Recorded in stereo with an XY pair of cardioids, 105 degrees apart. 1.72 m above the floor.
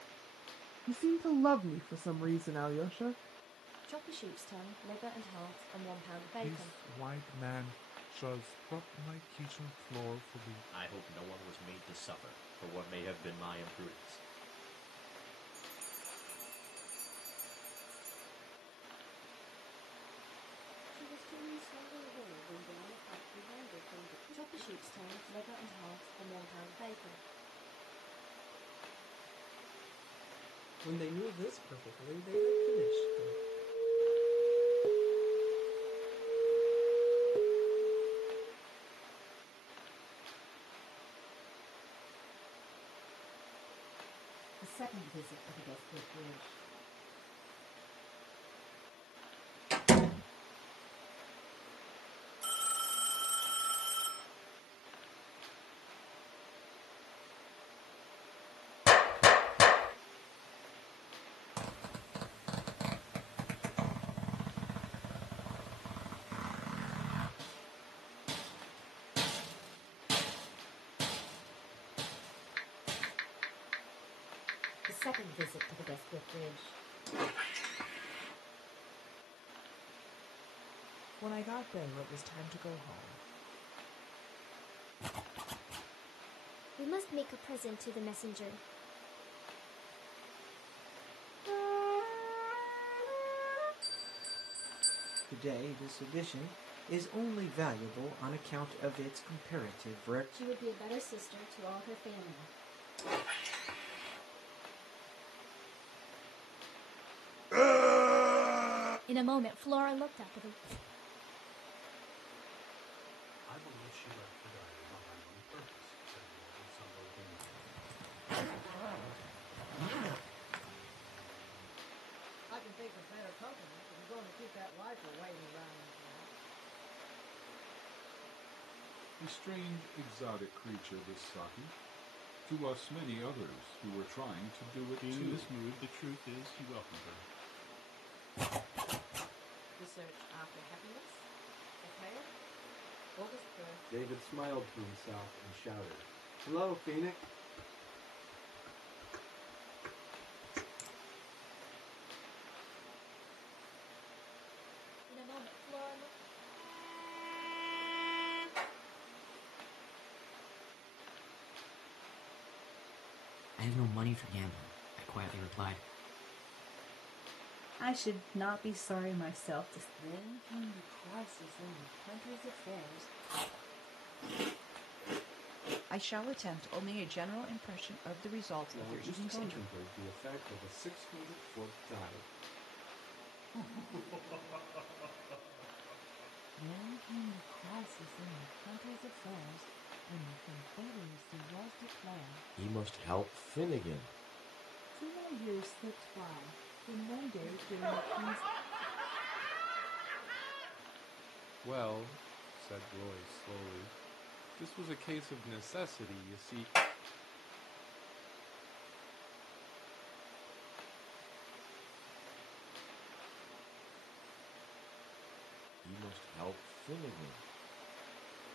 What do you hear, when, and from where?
0.9 s a woman speaking: 40° right, 0.5 m
3.9 s a woman speaking: 35° right, 1.2 m
6.4 s a man speaking: 35° left, 0.7 m
10.7 s a man speaking: 10° right, 1.3 m
15.5 s a bell: 45° right, 3.5 m
20.9 s a woman speaking: 30° right, 2.5 m
24.3 s a woman speaking: 30° right, 3 m
30.8 s a woman speaking: 20° left, 1.3 m
32.3 s an alarm: straight ahead, 1.3 m
44.6 s a woman speaking: 30° left, 1.7 m
49.7 s a door slam: 55° right, 1.8 m
52.4 s a phone ringing: 30° right, 3 m
58.9 s a gunshot: 60° left, 0.7 m
61.6 s a zipper: 60° right, 1.6 m
67.4 s a rattle: 50° right, 1.4 m
72.6 s typing on a keyboard: 45° right, 1.8 m
74.9 s a woman speaking: 30° left, 1.0 m
77.1 s a squeak: 20° right, 2 m
81.2 s a woman speaking: 60° left, 0.5 m
85.0 s a zipper: 10° left, 0.7 m
86.8 s a woman speaking: 55° left, 0.6 m
91.5 s a flute: 5° right, 1.1 m
93.8 s a bell: 55° right, 2.5 m
95.3 s a man speaking: 45° right, 1.4 m
100.3 s a woman speaking: 65° right, 2 m
103.0 s a squeak: 15° right, 2.5 m
107.5 s a shout: 30° right, 1.2 m
109.1 s a woman speaking: 60° right, 0.5 m
110.6 s tearing paper: 40° right, 3 m
113.5 s a man speaking: 35° right, 3.5 m
117.4 s a zipper: 65° right, 0.7 m
122.5 s a man speaking: 30° right, 1.7 m
129.2 s a man speaking: 40° right, 1.6 m
135.0 s a man speaking: 60° left, 0.9 m
138.4 s a zipper: 10° right, 1.0 m
139.8 s a woman speaking: 25° right, 1.7 m
143.9 s a man speaking: 20° right, 3 m
147.2 s dishes clattering: 65° right, 3 m
150.8 s a finger snap: 40° left, 1.2 m
155.1 s a woman speaking: 20° left, 1.8 m
156.6 s a violin: 30° right, 1.5 m
158.6 s a clap: 45° right, 3 m
163.6 s a man speaking: 65° left, 0.9 m
167.8 s a woman speaking: 5° left, 1.6 m
170.0 s a woman speaking: 10° right, 2.0 m
173.2 s chewing: 45° right, 2.5 m
175.9 s a woman speaking: 25° right, 0.8 m
178.7 s a man speaking: 10° right, 2.5 m
183.5 s laughter: 10° right, 2 m
186.6 s a woman speaking: 70° left, 0.8 m
192.6 s a man speaking: 25° left, 0.8 m
194.9 s a woman speaking: 50° right, 2.0 m
197.4 s laughter: 40° right, 1.1 m
201.6 s a man speaking: 5° left, 0.7 m
206.8 s a clap: 15° left, 2 m
215.8 s a man speaking: 40° right, 1.2 m